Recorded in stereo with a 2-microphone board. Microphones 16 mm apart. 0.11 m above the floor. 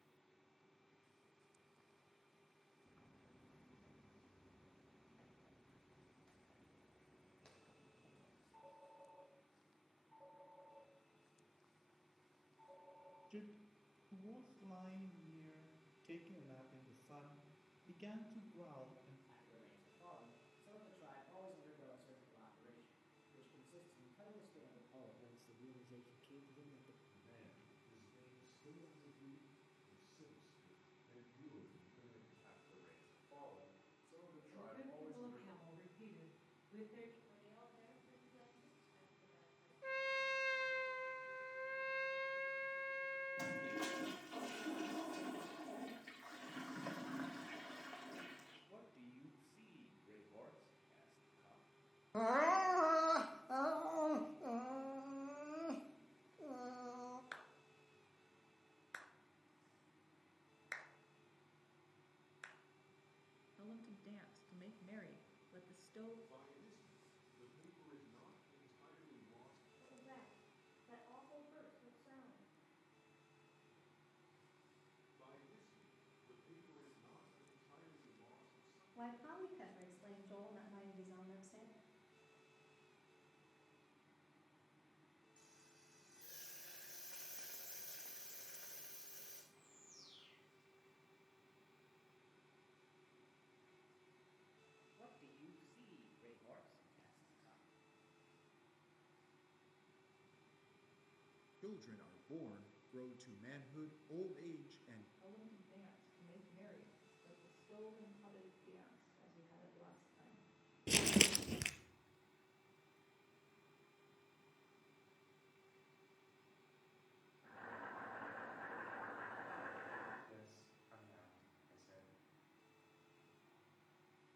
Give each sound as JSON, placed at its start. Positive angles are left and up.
{"t": 2.9, "sound": "footsteps", "side_deg": 60, "distance_m": 0.7}
{"t": 8.5, "sound": "a phone ringing", "side_deg": 65, "distance_m": 7.0}
{"t": 13.3, "sound": "a man speaking", "side_deg": -55, "distance_m": 3.0}
{"t": 19.3, "sound": "a man speaking", "side_deg": 15, "distance_m": 4.0}
{"t": 24.9, "sound": "a man speaking", "side_deg": -5, "distance_m": 2.0}
{"t": 27.1, "sound": "a man speaking", "side_deg": 80, "distance_m": 7.5}
{"t": 32.4, "sound": "a man speaking", "side_deg": 25, "distance_m": 7.5}
{"t": 34.5, "sound": "a woman speaking", "side_deg": 65, "distance_m": 8.5}
{"t": 37.3, "sound": "a woman speaking", "side_deg": 75, "distance_m": 7.5}
{"t": 39.8, "sound": "a trumpet", "side_deg": 40, "distance_m": 0.7}
{"t": 43.4, "sound": "a toilet flushing", "side_deg": 5, "distance_m": 3.5}
{"t": 48.7, "sound": "a man speaking", "side_deg": 20, "distance_m": 3.0}
{"t": 52.1, "sound": "crying", "side_deg": 70, "distance_m": 1.3}
{"t": 57.3, "sound": "a clap", "side_deg": 35, "distance_m": 1.2}
{"t": 63.6, "sound": "a woman speaking", "side_deg": 25, "distance_m": 1.2}
{"t": 66.3, "sound": "a man speaking", "side_deg": 15, "distance_m": 5.5}
{"t": 69.8, "sound": "a woman speaking", "side_deg": 65, "distance_m": 5.0}
{"t": 75.2, "sound": "a man speaking", "side_deg": 55, "distance_m": 6.0}
{"t": 79.0, "sound": "a woman speaking", "side_deg": 40, "distance_m": 6.0}
{"t": 85.4, "sound": "frying", "side_deg": -55, "distance_m": 3.0}
{"t": 89.5, "sound": "a bird", "side_deg": 15, "distance_m": 5.5}
{"t": 95.0, "sound": "a man speaking", "side_deg": 40, "distance_m": 2.5}
{"t": 101.6, "sound": "a man speaking", "side_deg": 25, "distance_m": 1.1}
{"t": 105.2, "sound": "a woman speaking", "side_deg": 80, "distance_m": 8.0}
{"t": 110.9, "sound": "crumpling", "side_deg": -30, "distance_m": 0.6}
{"t": 117.4, "sound": "boiling", "side_deg": 65, "distance_m": 4.0}
{"t": 120.3, "sound": "a man speaking", "side_deg": 75, "distance_m": 7.0}